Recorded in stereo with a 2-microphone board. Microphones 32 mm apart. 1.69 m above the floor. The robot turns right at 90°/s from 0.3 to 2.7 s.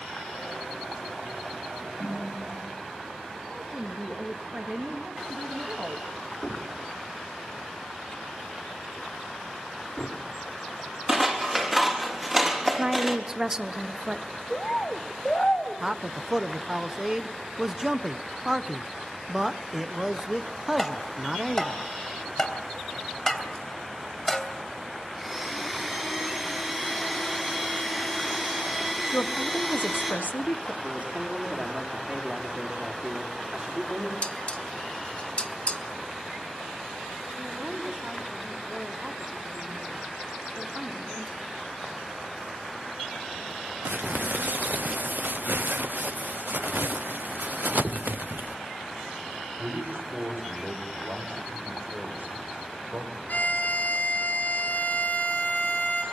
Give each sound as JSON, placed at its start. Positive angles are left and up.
{"t": 2.0, "sound": "a snare drum", "azimuth_deg": -70, "distance_m": 8.0}
{"t": 3.5, "sound": "a woman speaking", "side_deg": -30, "distance_m": 2.5}
{"t": 6.4, "sound": "a cupboard door", "side_deg": 15, "distance_m": 4.0}
{"t": 11.1, "sound": "scissors", "side_deg": -15, "distance_m": 3.5}
{"t": 12.8, "sound": "a woman speaking", "side_deg": -20, "distance_m": 1.1}
{"t": 14.5, "sound": "a bird", "side_deg": 30, "distance_m": 1.4}
{"t": 15.8, "sound": "a man speaking", "side_deg": -20, "distance_m": 0.9}
{"t": 20.8, "sound": "tapping", "side_deg": 20, "distance_m": 3.0}
{"t": 25.1, "sound": "a blender", "side_deg": -10, "distance_m": 8.5}
{"t": 29.1, "sound": "a woman speaking", "side_deg": 80, "distance_m": 1.4}
{"t": 30.8, "sound": "a man speaking", "side_deg": -40, "distance_m": 5.0}
{"t": 34.2, "sound": "dishes clattering", "side_deg": 35, "distance_m": 1.1}
{"t": 37.4, "sound": "a woman speaking", "side_deg": -45, "distance_m": 4.5}
{"t": 43.9, "sound": "crumpling", "side_deg": -70, "distance_m": 0.6}
{"t": 49.6, "sound": "a man speaking", "side_deg": -80, "distance_m": 6.0}
{"t": 53.3, "sound": "a violin", "side_deg": 60, "distance_m": 5.0}